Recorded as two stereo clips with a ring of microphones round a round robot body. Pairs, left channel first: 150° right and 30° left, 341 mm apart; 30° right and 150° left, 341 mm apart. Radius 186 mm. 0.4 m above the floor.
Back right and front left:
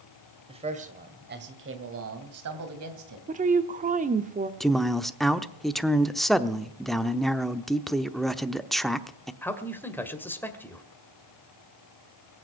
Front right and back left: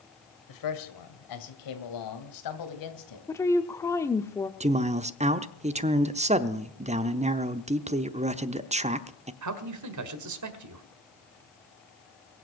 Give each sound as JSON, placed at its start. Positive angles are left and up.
{"t": 0.5, "sound": "a man speaking", "azimuth_deg": -45, "distance_m": 2.0}
{"t": 3.3, "sound": "a woman speaking", "azimuth_deg": 40, "distance_m": 0.8}
{"t": 4.6, "sound": "a man speaking", "azimuth_deg": 120, "distance_m": 0.8}
{"t": 9.4, "sound": "a man speaking", "azimuth_deg": 125, "distance_m": 1.8}